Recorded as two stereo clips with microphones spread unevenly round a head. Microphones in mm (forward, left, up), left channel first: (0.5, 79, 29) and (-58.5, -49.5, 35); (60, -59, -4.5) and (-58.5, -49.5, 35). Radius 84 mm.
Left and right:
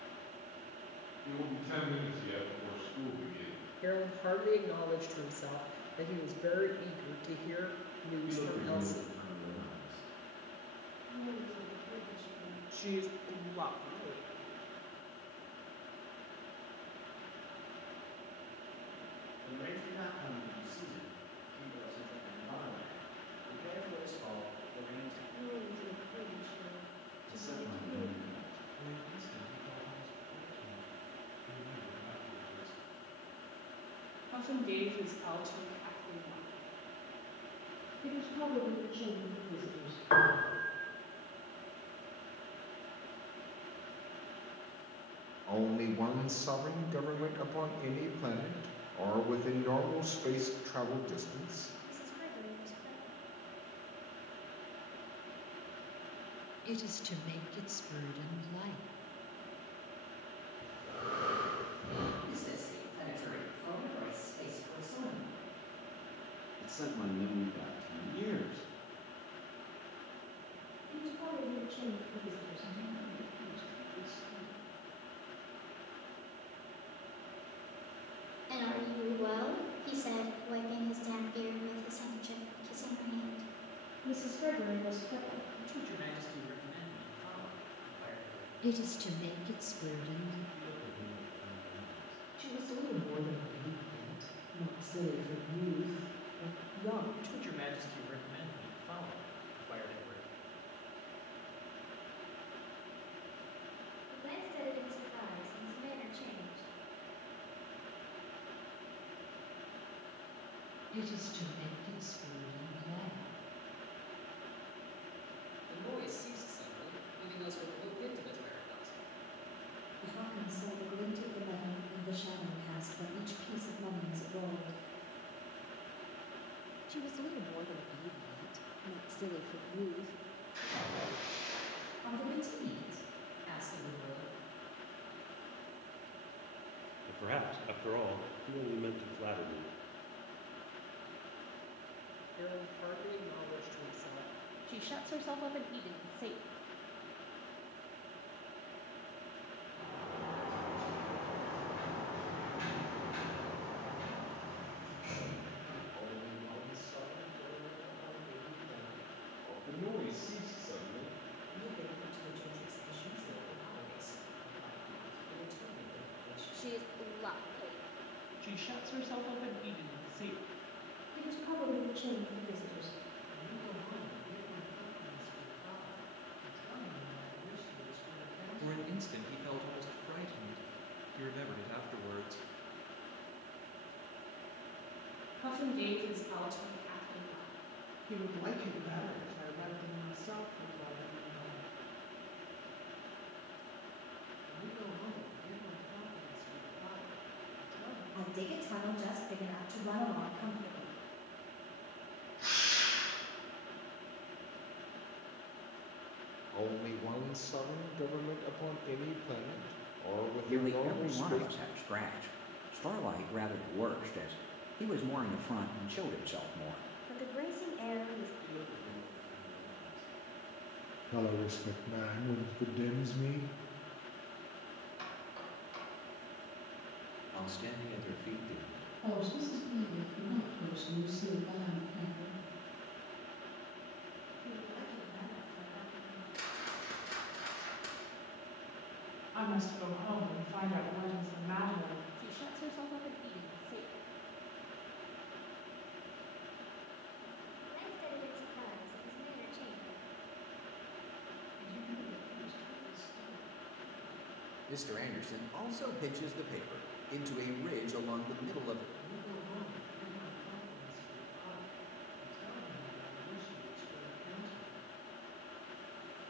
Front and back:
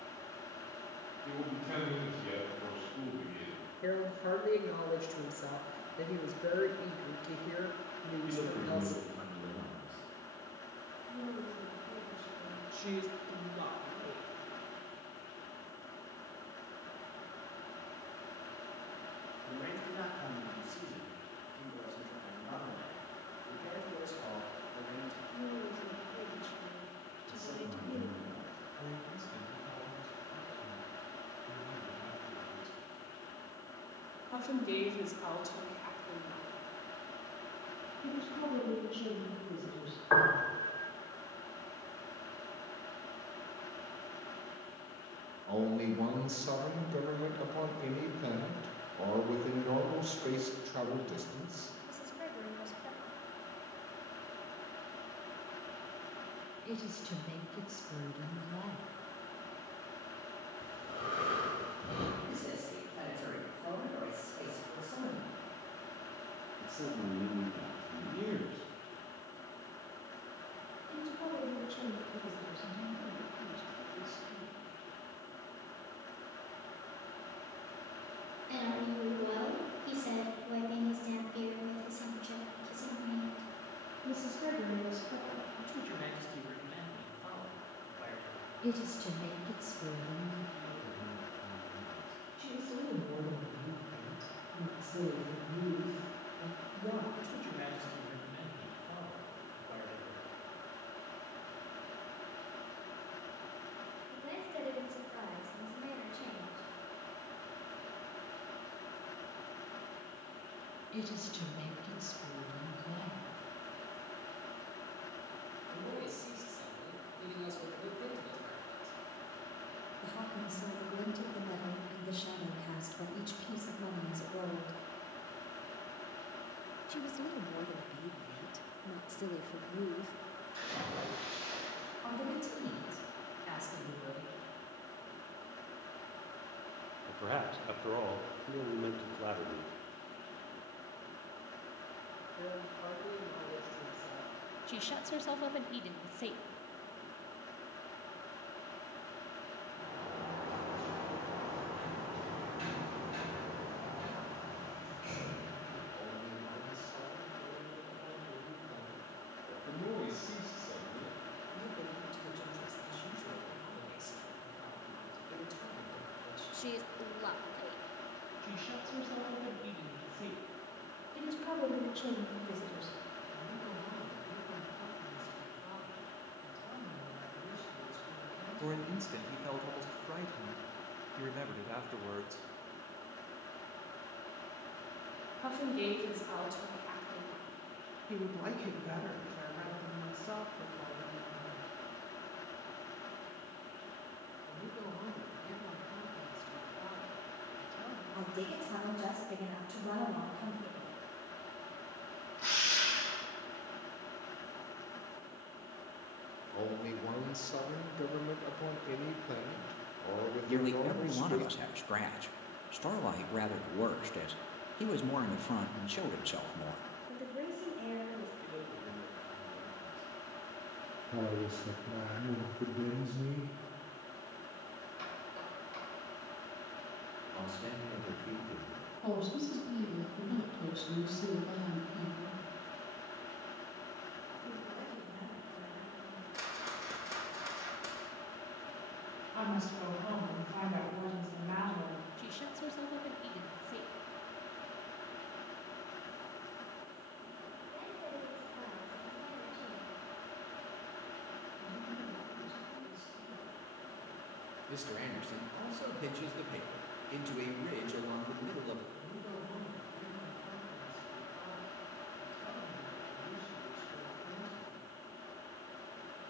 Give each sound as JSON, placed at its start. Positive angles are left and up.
{"t": 1.2, "sound": "a man speaking", "azimuth_deg": -115, "distance_m": 2.5}
{"t": 3.8, "sound": "a woman speaking", "azimuth_deg": 30, "distance_m": 0.6}
{"t": 8.3, "sound": "a man speaking", "azimuth_deg": -105, "distance_m": 1.4}
{"t": 11.1, "sound": "a woman speaking", "azimuth_deg": -120, "distance_m": 4.5}
{"t": 12.7, "sound": "a woman speaking", "azimuth_deg": 170, "distance_m": 1.0}
{"t": 19.4, "sound": "a man speaking", "azimuth_deg": -70, "distance_m": 3.0}
{"t": 25.3, "sound": "a woman speaking", "azimuth_deg": -40, "distance_m": 1.0}
{"t": 27.3, "sound": "a man speaking", "azimuth_deg": -155, "distance_m": 3.0}
{"t": 28.8, "sound": "a man speaking", "azimuth_deg": -60, "distance_m": 4.5}
{"t": 34.3, "sound": "a woman speaking", "azimuth_deg": -70, "distance_m": 1.9}
{"t": 38.0, "sound": "a woman speaking", "azimuth_deg": -45, "distance_m": 3.0}
{"t": 40.1, "sound": "a piano", "azimuth_deg": 90, "distance_m": 1.6}
{"t": 45.5, "sound": "a man speaking", "azimuth_deg": 175, "distance_m": 1.2}
{"t": 51.8, "sound": "a woman speaking", "azimuth_deg": -105, "distance_m": 1.2}
{"t": 56.6, "sound": "a woman speaking", "azimuth_deg": 85, "distance_m": 0.8}
{"t": 60.6, "sound": "breathing", "azimuth_deg": -55, "distance_m": 2.5}
{"t": 62.2, "sound": "a man speaking", "azimuth_deg": -115, "distance_m": 3.5}
{"t": 66.6, "sound": "a man speaking", "azimuth_deg": 155, "distance_m": 1.4}
{"t": 70.9, "sound": "a woman speaking", "azimuth_deg": -60, "distance_m": 3.5}
{"t": 72.6, "sound": "a woman speaking", "azimuth_deg": -125, "distance_m": 1.8}
{"t": 78.5, "sound": "a woman speaking", "azimuth_deg": 180, "distance_m": 2.5}
{"t": 84.0, "sound": "a woman speaking", "azimuth_deg": -160, "distance_m": 2.5}
{"t": 85.6, "sound": "a man speaking", "azimuth_deg": -85, "distance_m": 2.0}
{"t": 88.6, "sound": "a woman speaking", "azimuth_deg": 70, "distance_m": 0.7}
{"t": 90.5, "sound": "a man speaking", "azimuth_deg": -60, "distance_m": 4.5}
{"t": 92.4, "sound": "a woman speaking", "azimuth_deg": 165, "distance_m": 1.9}
{"t": 97.1, "sound": "a man speaking", "azimuth_deg": 165, "distance_m": 2.0}
{"t": 104.1, "sound": "a woman speaking", "azimuth_deg": -125, "distance_m": 3.0}
{"t": 110.9, "sound": "a woman speaking", "azimuth_deg": -50, "distance_m": 2.0}
{"t": 115.7, "sound": "a man speaking", "azimuth_deg": -160, "distance_m": 3.0}
{"t": 120.0, "sound": "a woman speaking", "azimuth_deg": -60, "distance_m": 1.1}
{"t": 126.9, "sound": "a woman speaking", "azimuth_deg": 0, "distance_m": 0.5}
{"t": 130.5, "sound": "a splash", "azimuth_deg": -145, "distance_m": 3.0}
{"t": 132.0, "sound": "a woman speaking", "azimuth_deg": -75, "distance_m": 3.5}
{"t": 137.1, "sound": "a man speaking", "azimuth_deg": -150, "distance_m": 0.8}
{"t": 142.4, "sound": "a woman speaking", "azimuth_deg": 70, "distance_m": 0.7}
{"t": 144.7, "sound": "a woman speaking", "azimuth_deg": -35, "distance_m": 0.6}
{"t": 149.8, "sound": "a sliding door", "azimuth_deg": -150, "distance_m": 4.5}
{"t": 155.9, "sound": "a man speaking", "azimuth_deg": -135, "distance_m": 4.5}
{"t": 159.7, "sound": "a man speaking", "azimuth_deg": -40, "distance_m": 2.0}
{"t": 161.5, "sound": "a woman speaking", "azimuth_deg": -60, "distance_m": 2.5}
{"t": 166.5, "sound": "a woman speaking", "azimuth_deg": -20, "distance_m": 0.6}
{"t": 168.4, "sound": "a woman speaking", "azimuth_deg": 170, "distance_m": 2.5}
{"t": 171.2, "sound": "a woman speaking", "azimuth_deg": -90, "distance_m": 2.5}
{"t": 173.3, "sound": "a woman speaking", "azimuth_deg": -70, "distance_m": 3.5}
{"t": 178.6, "sound": "a man speaking", "azimuth_deg": -115, "distance_m": 0.7}
{"t": 185.4, "sound": "a woman speaking", "azimuth_deg": -110, "distance_m": 3.0}
{"t": 188.1, "sound": "a woman speaking", "azimuth_deg": -110, "distance_m": 2.5}
{"t": 194.5, "sound": "a woman speaking", "azimuth_deg": -90, "distance_m": 2.0}
{"t": 198.1, "sound": "a woman speaking", "azimuth_deg": -150, "distance_m": 1.6}
{"t": 202.4, "sound": "a drill", "azimuth_deg": -85, "distance_m": 4.5}
{"t": 206.5, "sound": "a man speaking", "azimuth_deg": 25, "distance_m": 0.6}
{"t": 210.5, "sound": "a man speaking", "azimuth_deg": -45, "distance_m": 0.6}
{"t": 217.1, "sound": "a woman speaking", "azimuth_deg": 145, "distance_m": 1.5}
{"t": 218.4, "sound": "a man speaking", "azimuth_deg": -110, "distance_m": 3.5}
{"t": 221.1, "sound": "a man speaking", "azimuth_deg": 110, "distance_m": 0.6}
{"t": 225.0, "sound": "knocking", "azimuth_deg": -160, "distance_m": 4.5}
{"t": 227.3, "sound": "a man speaking", "azimuth_deg": 125, "distance_m": 1.4}
{"t": 229.0, "sound": "a woman speaking", "azimuth_deg": -55, "distance_m": 3.0}
{"t": 234.4, "sound": "a woman speaking", "azimuth_deg": -145, "distance_m": 3.5}
{"t": 236.3, "sound": "a whoosh", "azimuth_deg": -125, "distance_m": 1.9}
{"t": 239.3, "sound": "a woman speaking", "azimuth_deg": -150, "distance_m": 4.0}
{"t": 242.2, "sound": "a woman speaking", "azimuth_deg": -5, "distance_m": 0.6}
{"t": 247.6, "sound": "a woman speaking", "azimuth_deg": 105, "distance_m": 1.3}
{"t": 251.6, "sound": "a woman speaking", "azimuth_deg": -140, "distance_m": 3.5}
{"t": 254.7, "sound": "a man speaking", "azimuth_deg": 180, "distance_m": 1.0}
{"t": 258.9, "sound": "a woman speaking", "azimuth_deg": -80, "distance_m": 4.0}